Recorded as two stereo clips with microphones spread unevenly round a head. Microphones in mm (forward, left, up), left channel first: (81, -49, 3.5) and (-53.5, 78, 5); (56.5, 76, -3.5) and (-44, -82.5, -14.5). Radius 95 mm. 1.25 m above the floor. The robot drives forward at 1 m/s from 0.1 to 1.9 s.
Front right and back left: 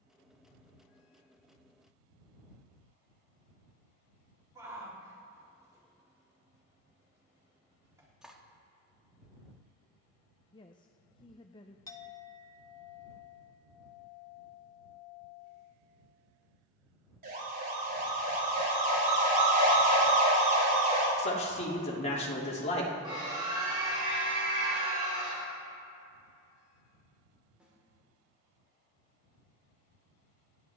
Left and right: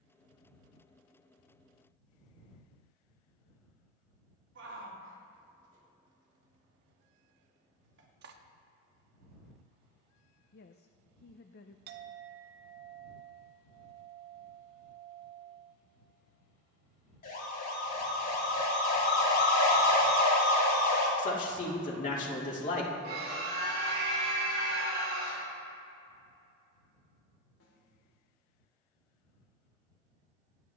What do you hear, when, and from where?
4.5 s a shout: 150° right, 2.5 m
8.2 s cutlery clinking: 135° right, 1.0 m
10.5 s a woman speaking: 20° left, 0.6 m
11.9 s a clink: 110° right, 0.8 m
17.2 s a siren: 100° left, 4.5 m; by 21.1 s 85° left, 7 m
21.2 s a man speaking: 10° left, 2.5 m
23.0 s a scream: 155° right, 4.5 m
27.6 s a snare drum: 55° left, 4 m